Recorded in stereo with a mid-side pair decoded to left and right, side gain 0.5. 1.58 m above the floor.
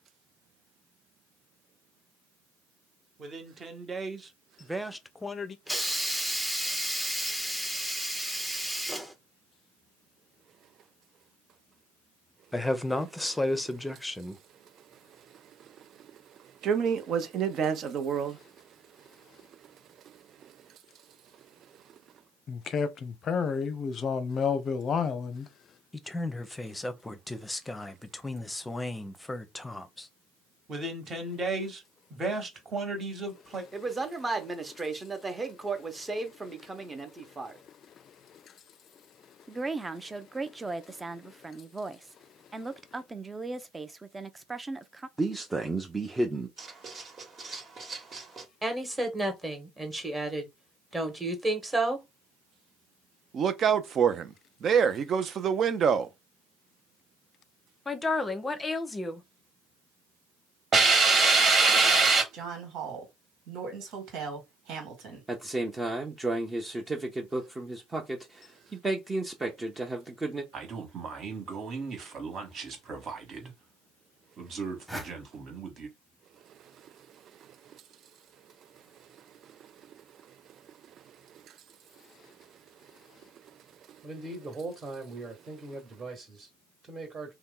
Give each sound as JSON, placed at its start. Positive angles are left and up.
{"t": 3.2, "sound": "a man speaking", "azimuth_deg": -40, "distance_m": 1.2}
{"t": 5.7, "sound": "a hiss", "azimuth_deg": -5, "distance_m": 0.6}
{"t": 12.5, "sound": "a man speaking", "azimuth_deg": 10, "distance_m": 0.6}
{"t": 16.6, "sound": "a man speaking", "azimuth_deg": -60, "distance_m": 0.7}
{"t": 22.5, "sound": "a man speaking", "azimuth_deg": 50, "distance_m": 0.6}
{"t": 25.9, "sound": "a man speaking", "azimuth_deg": 20, "distance_m": 0.7}
{"t": 30.7, "sound": "a man speaking", "azimuth_deg": -40, "distance_m": 1.3}
{"t": 33.7, "sound": "a man speaking", "azimuth_deg": -20, "distance_m": 0.9}
{"t": 39.5, "sound": "a woman speaking", "azimuth_deg": -15, "distance_m": 0.5}
{"t": 45.2, "sound": "a man speaking", "azimuth_deg": -10, "distance_m": 0.6}
{"t": 46.6, "sound": "writing", "azimuth_deg": -40, "distance_m": 1.2}
{"t": 48.6, "sound": "a woman speaking", "azimuth_deg": -15, "distance_m": 1.2}
{"t": 53.3, "sound": "a man speaking", "azimuth_deg": -50, "distance_m": 0.5}
{"t": 57.9, "sound": "a woman speaking", "azimuth_deg": 25, "distance_m": 0.7}
{"t": 60.7, "sound": "a hiss", "azimuth_deg": -40, "distance_m": 1.3}
{"t": 62.3, "sound": "a woman speaking", "azimuth_deg": -70, "distance_m": 1.7}
{"t": 65.3, "sound": "a man speaking", "azimuth_deg": -20, "distance_m": 0.7}
{"t": 70.5, "sound": "a man speaking", "azimuth_deg": -50, "distance_m": 1.4}
{"t": 74.9, "sound": "a whoosh", "azimuth_deg": 0, "distance_m": 1.0}
{"t": 84.0, "sound": "a man speaking", "azimuth_deg": -35, "distance_m": 1.2}